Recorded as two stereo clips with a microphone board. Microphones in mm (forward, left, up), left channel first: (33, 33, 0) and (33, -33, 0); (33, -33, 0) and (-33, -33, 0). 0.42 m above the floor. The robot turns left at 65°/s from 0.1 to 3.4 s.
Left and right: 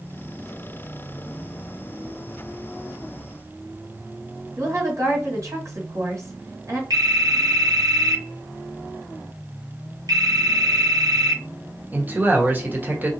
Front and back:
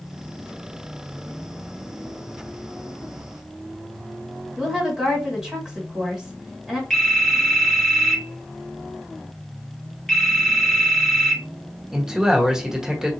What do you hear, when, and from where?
4.6 s a woman speaking: 100° right, 2 m
6.9 s a phone ringing: 85° right, 1.8 m
11.9 s a man speaking: 105° right, 1.1 m